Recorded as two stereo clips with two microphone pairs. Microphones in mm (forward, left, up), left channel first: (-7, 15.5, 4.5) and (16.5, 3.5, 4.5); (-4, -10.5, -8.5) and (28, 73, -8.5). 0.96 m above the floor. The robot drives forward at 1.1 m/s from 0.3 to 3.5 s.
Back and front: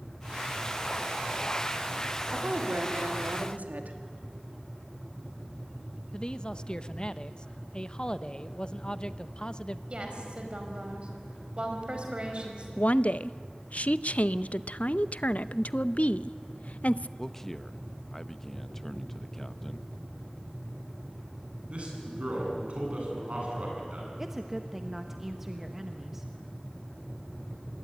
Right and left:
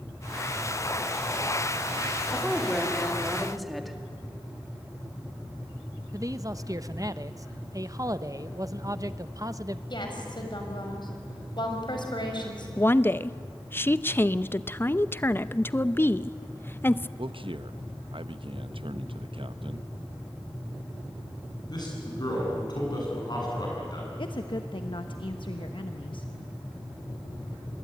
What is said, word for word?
hardware man nodded his head. To these austere fanatics, a holiday was an object of positive... Yes, said Dom Bones, while the perspirations... One day, she changed a tiny turnip into a bee, and... Look here, I began, turning to the captain. This is the girl who told us to hostile that. It's a good thing not to answer your enemies.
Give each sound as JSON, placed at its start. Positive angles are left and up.
{"t": 2.3, "sound": "a woman speaking", "azimuth_deg": -10, "distance_m": 3.5}
{"t": 6.1, "sound": "a man speaking", "azimuth_deg": 110, "distance_m": 0.9}
{"t": 9.9, "sound": "a woman speaking", "azimuth_deg": -75, "distance_m": 5.0}
{"t": 12.8, "sound": "a woman speaking", "azimuth_deg": 180, "distance_m": 0.5}
{"t": 17.2, "sound": "a man speaking", "azimuth_deg": 80, "distance_m": 0.8}
{"t": 21.7, "sound": "a man speaking", "azimuth_deg": -65, "distance_m": 8.5}
{"t": 24.2, "sound": "a woman speaking", "azimuth_deg": -100, "distance_m": 1.0}